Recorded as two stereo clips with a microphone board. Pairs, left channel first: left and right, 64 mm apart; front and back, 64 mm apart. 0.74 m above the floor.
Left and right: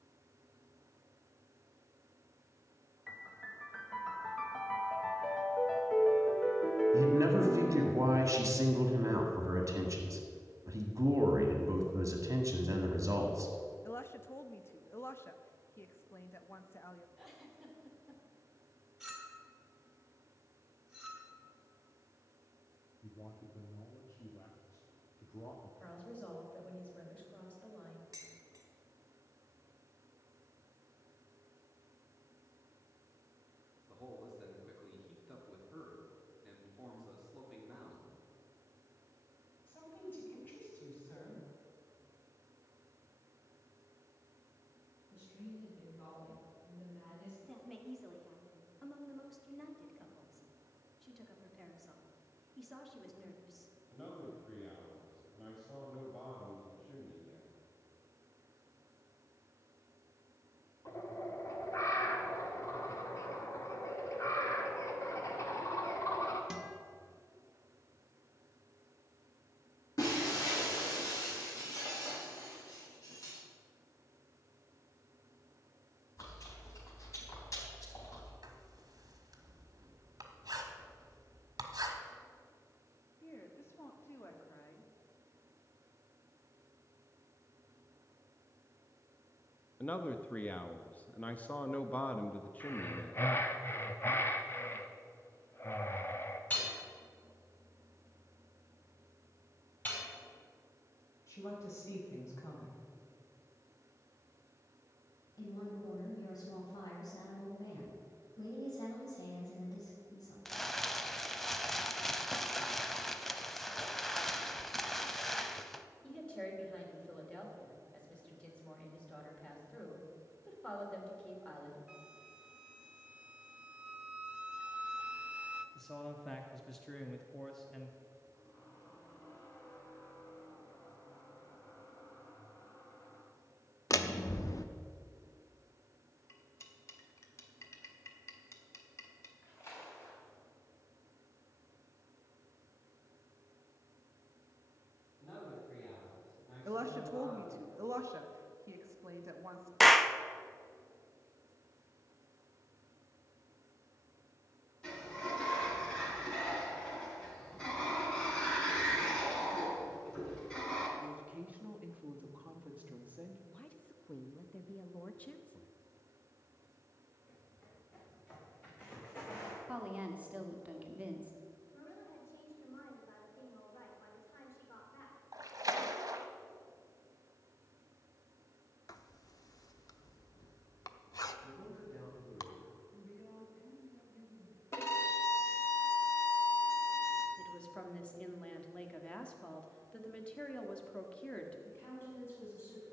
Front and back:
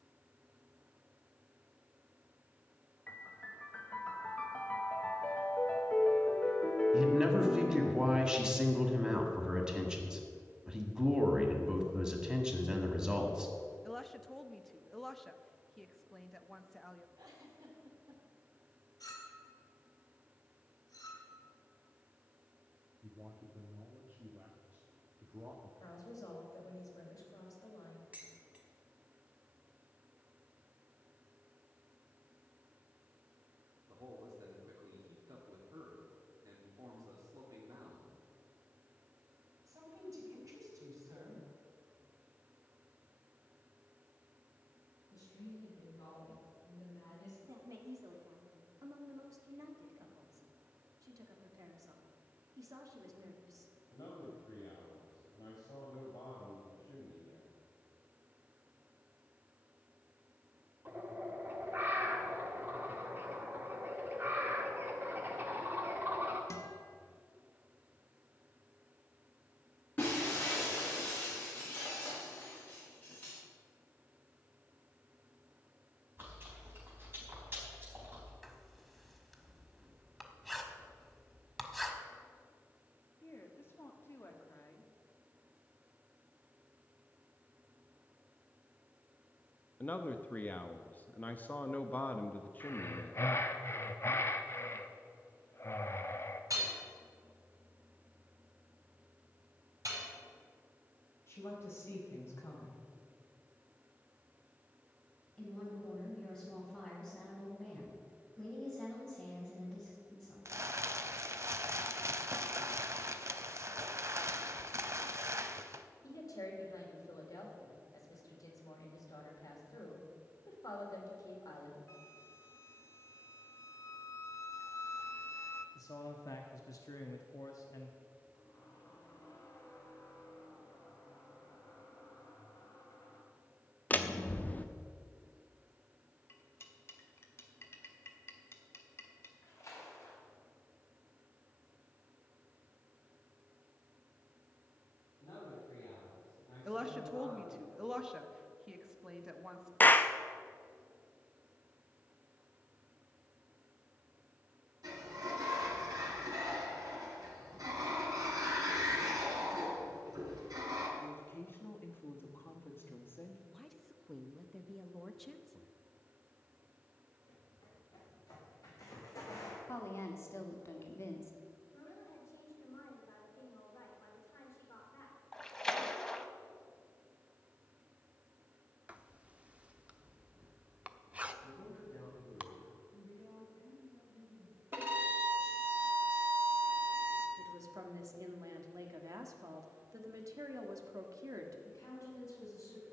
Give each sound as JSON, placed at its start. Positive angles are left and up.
{"t": 3.1, "sound": "a piano", "azimuth_deg": 5, "distance_m": 1.1}
{"t": 6.9, "sound": "a man speaking", "azimuth_deg": -105, "distance_m": 2.0}
{"t": 13.8, "sound": "a woman speaking", "azimuth_deg": 85, "distance_m": 0.7}
{"t": 17.2, "sound": "a giggle", "azimuth_deg": -175, "distance_m": 2.0}
{"t": 19.0, "sound": "a clink", "azimuth_deg": -5, "distance_m": 2.0}
{"t": 23.0, "sound": "a man speaking", "azimuth_deg": 125, "distance_m": 1.2}
{"t": 25.8, "sound": "a woman speaking", "azimuth_deg": 20, "distance_m": 3.0}
{"t": 28.1, "sound": "dishes clattering", "azimuth_deg": -115, "distance_m": 2.0}
{"t": 33.9, "sound": "a man speaking", "azimuth_deg": -175, "distance_m": 2.0}
{"t": 39.7, "sound": "a woman speaking", "azimuth_deg": 150, "distance_m": 5.0}
{"t": 45.1, "sound": "a woman speaking", "azimuth_deg": 35, "distance_m": 6.0}
{"t": 47.4, "sound": "a woman speaking", "azimuth_deg": 180, "distance_m": 2.0}
{"t": 53.9, "sound": "a man speaking", "azimuth_deg": 5, "distance_m": 3.5}
{"t": 60.9, "sound": "a bird", "azimuth_deg": 125, "distance_m": 1.6}
{"t": 66.5, "sound": "a guitar", "azimuth_deg": -15, "distance_m": 1.2}
{"t": 70.0, "sound": "breaking glass", "azimuth_deg": 60, "distance_m": 5.5}
{"t": 76.2, "sound": "chewing", "azimuth_deg": 125, "distance_m": 3.5}
{"t": 78.4, "sound": "writing", "azimuth_deg": -90, "distance_m": 1.6}
{"t": 83.2, "sound": "a woman speaking", "azimuth_deg": 45, "distance_m": 1.5}
{"t": 89.8, "sound": "a man speaking", "azimuth_deg": 40, "distance_m": 0.6}
{"t": 92.6, "sound": "breathing", "azimuth_deg": 40, "distance_m": 0.9}
{"t": 96.5, "sound": "hammering", "azimuth_deg": 150, "distance_m": 5.0}
{"t": 101.3, "sound": "a woman speaking", "azimuth_deg": 50, "distance_m": 4.0}
{"t": 105.4, "sound": "a woman speaking", "azimuth_deg": 75, "distance_m": 4.0}
{"t": 110.5, "sound": "crumpling", "azimuth_deg": 175, "distance_m": 0.7}
{"t": 116.0, "sound": "a woman speaking", "azimuth_deg": 15, "distance_m": 3.0}
{"t": 121.9, "sound": "a flute", "azimuth_deg": -20, "distance_m": 0.7}
{"t": 125.8, "sound": "a man speaking", "azimuth_deg": 5, "distance_m": 0.9}
{"t": 128.3, "sound": "a squeak", "azimuth_deg": 40, "distance_m": 2.5}
{"t": 133.9, "sound": "a door slam", "azimuth_deg": 60, "distance_m": 0.8}
{"t": 136.3, "sound": "cutlery clinking", "azimuth_deg": 50, "distance_m": 1.3}
{"t": 139.4, "sound": "a splash", "azimuth_deg": 40, "distance_m": 4.0}
{"t": 145.2, "sound": "a man speaking", "azimuth_deg": 20, "distance_m": 5.5}
{"t": 146.7, "sound": "a woman speaking", "azimuth_deg": -100, "distance_m": 1.1}
{"t": 149.8, "sound": "a clap", "azimuth_deg": 0, "distance_m": 0.6}
{"t": 154.8, "sound": "a sliding door", "azimuth_deg": 165, "distance_m": 3.5}
{"t": 161.0, "sound": "a woman speaking", "azimuth_deg": -35, "distance_m": 1.4}
{"t": 163.5, "sound": "a woman speaking", "azimuth_deg": 85, "distance_m": 0.7}
{"t": 167.3, "sound": "footsteps", "azimuth_deg": 15, "distance_m": 5.5}
{"t": 169.7, "sound": "a woman speaking", "azimuth_deg": -30, "distance_m": 1.6}
{"t": 171.7, "sound": "a woman speaking", "azimuth_deg": 45, "distance_m": 3.0}
{"t": 175.3, "sound": "a splash", "azimuth_deg": -80, "distance_m": 1.0}
{"t": 178.9, "sound": "writing", "azimuth_deg": 110, "distance_m": 0.7}
{"t": 181.4, "sound": "a man speaking", "azimuth_deg": 40, "distance_m": 6.0}
{"t": 182.9, "sound": "a woman speaking", "azimuth_deg": 10, "distance_m": 6.0}
{"t": 184.7, "sound": "a violin", "azimuth_deg": 130, "distance_m": 1.6}
{"t": 187.4, "sound": "a woman speaking", "azimuth_deg": 160, "distance_m": 1.4}
{"t": 191.7, "sound": "a woman speaking", "azimuth_deg": 40, "distance_m": 5.0}